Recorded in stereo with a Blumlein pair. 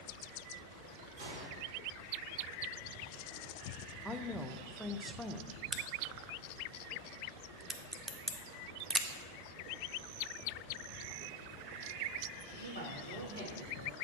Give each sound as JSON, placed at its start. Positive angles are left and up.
{"t": 1.2, "sound": "a gunshot", "azimuth_deg": -50, "distance_m": 3.5}
{"t": 4.0, "sound": "a woman speaking", "azimuth_deg": -5, "distance_m": 0.6}
{"t": 5.7, "sound": "a crack", "azimuth_deg": -10, "distance_m": 0.6}
{"t": 12.5, "sound": "a man speaking", "azimuth_deg": -60, "distance_m": 2.0}